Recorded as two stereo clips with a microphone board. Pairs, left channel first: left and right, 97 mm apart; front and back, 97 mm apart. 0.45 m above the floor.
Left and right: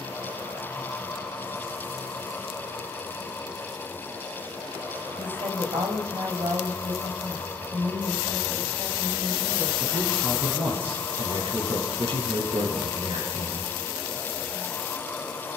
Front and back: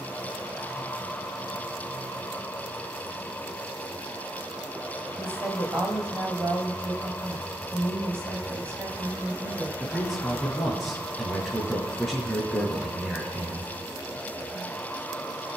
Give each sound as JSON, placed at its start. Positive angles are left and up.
{"t": 5.2, "sound": "a woman speaking", "azimuth_deg": -115, "distance_m": 3.5}
{"t": 9.8, "sound": "a man speaking", "azimuth_deg": -95, "distance_m": 7.0}